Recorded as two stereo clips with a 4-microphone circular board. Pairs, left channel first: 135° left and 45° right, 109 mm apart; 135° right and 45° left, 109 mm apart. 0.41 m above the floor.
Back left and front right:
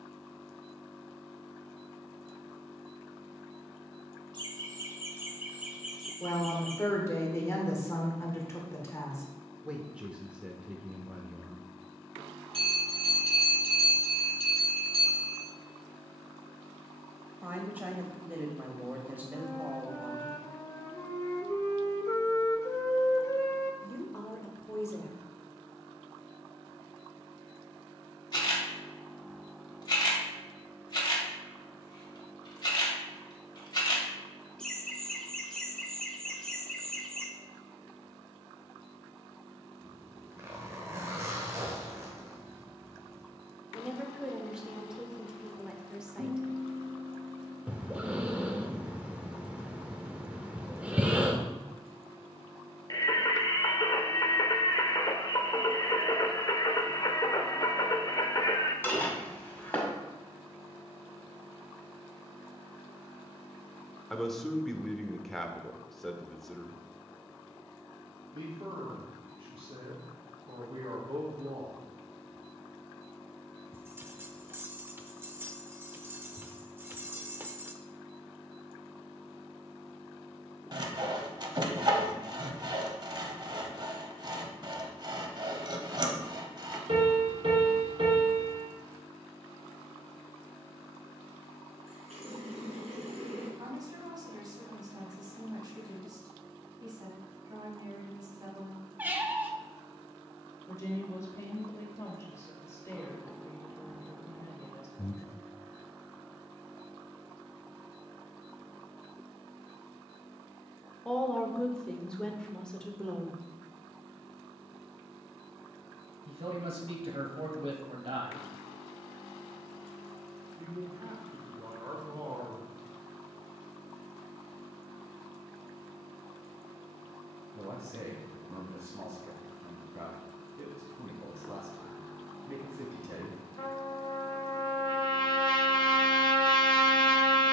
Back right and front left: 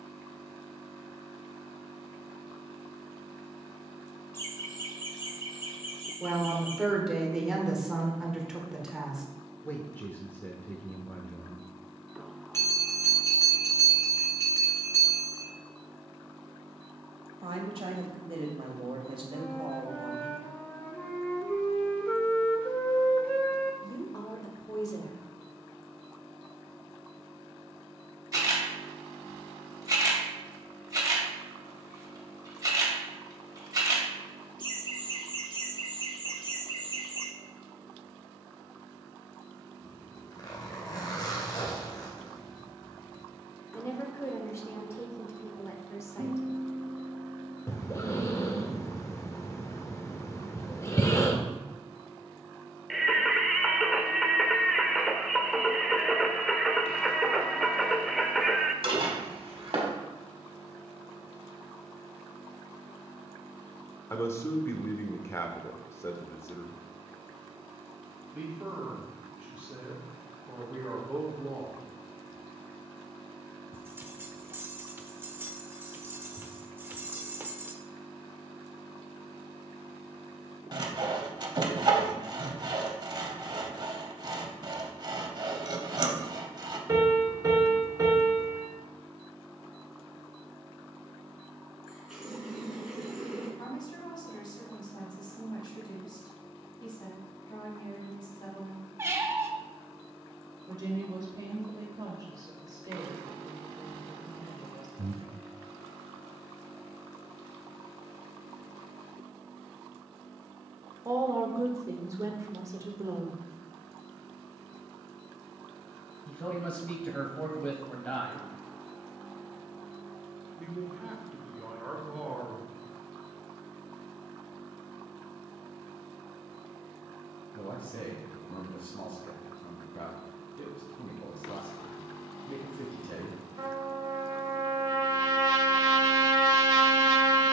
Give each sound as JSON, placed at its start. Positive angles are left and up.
{"t": 4.3, "sound": "laughter", "azimuth_deg": -75, "distance_m": 1.2}
{"t": 6.2, "sound": "a woman speaking", "azimuth_deg": 120, "distance_m": 1.5}
{"t": 9.6, "sound": "a man speaking", "azimuth_deg": -105, "distance_m": 0.9}
{"t": 12.5, "sound": "a bell", "azimuth_deg": -70, "distance_m": 3.0}
{"t": 17.4, "sound": "a woman speaking", "azimuth_deg": 25, "distance_m": 1.5}
{"t": 19.3, "sound": "a flute", "azimuth_deg": 165, "distance_m": 1.0}
{"t": 23.8, "sound": "a woman speaking", "azimuth_deg": -175, "distance_m": 1.3}
{"t": 28.3, "sound": "a camera shutter", "azimuth_deg": 95, "distance_m": 1.7}
{"t": 34.6, "sound": "laughter", "azimuth_deg": -145, "distance_m": 1.3}
{"t": 39.8, "sound": "a zipper", "azimuth_deg": -100, "distance_m": 1.7}
{"t": 43.7, "sound": "a woman speaking", "azimuth_deg": -120, "distance_m": 1.2}
{"t": 46.2, "sound": "a guitar", "azimuth_deg": -10, "distance_m": 2.5}
{"t": 47.7, "sound": "breathing", "azimuth_deg": -110, "distance_m": 0.8}
{"t": 52.9, "sound": "singing", "azimuth_deg": 135, "distance_m": 0.8}
{"t": 58.8, "sound": "dishes clattering", "azimuth_deg": 65, "distance_m": 1.9}
{"t": 64.1, "sound": "a man speaking", "azimuth_deg": -145, "distance_m": 0.8}
{"t": 68.3, "sound": "a man speaking", "azimuth_deg": -30, "distance_m": 3.0}
{"t": 73.7, "sound": "a bell", "azimuth_deg": 0, "distance_m": 0.7}
{"t": 80.7, "sound": "sawing", "azimuth_deg": 0, "distance_m": 0.9}
{"t": 86.9, "sound": "a piano", "azimuth_deg": -15, "distance_m": 2.5}
{"t": 91.9, "sound": "a running tap", "azimuth_deg": -40, "distance_m": 3.0}
{"t": 93.6, "sound": "a woman speaking", "azimuth_deg": -90, "distance_m": 2.5}
{"t": 99.0, "sound": "a squeak", "azimuth_deg": 10, "distance_m": 0.7}
{"t": 100.7, "sound": "a woman speaking", "azimuth_deg": 80, "distance_m": 2.0}
{"t": 105.0, "sound": "breathing", "azimuth_deg": 75, "distance_m": 0.6}
{"t": 111.0, "sound": "a woman speaking", "azimuth_deg": 60, "distance_m": 1.1}
{"t": 116.2, "sound": "a man speaking", "azimuth_deg": -60, "distance_m": 2.0}
{"t": 120.6, "sound": "a man speaking", "azimuth_deg": -40, "distance_m": 1.4}
{"t": 127.5, "sound": "a man speaking", "azimuth_deg": -105, "distance_m": 3.0}
{"t": 133.6, "sound": "a trumpet", "azimuth_deg": 95, "distance_m": 0.7}